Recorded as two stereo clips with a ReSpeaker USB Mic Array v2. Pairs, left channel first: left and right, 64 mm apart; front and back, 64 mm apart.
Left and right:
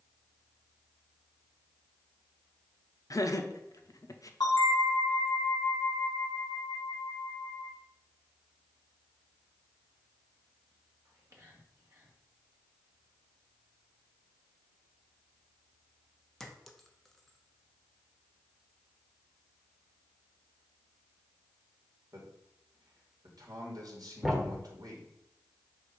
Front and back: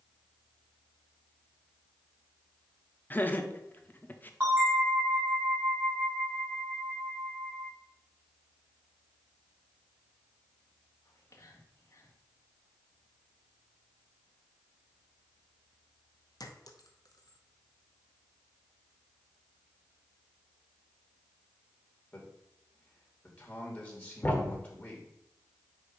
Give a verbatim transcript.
But but Tom doesn't seem to want to wait.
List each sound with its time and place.
3.1 s laughter: 60° left, 0.9 m
4.4 s a bell: 120° left, 4 m
11.1 s whispering: 45° right, 1.7 m
16.4 s a clink: 5° left, 0.8 m
22.1 s a man speaking: 65° right, 2.5 m
24.2 s a thud: 5° right, 1.1 m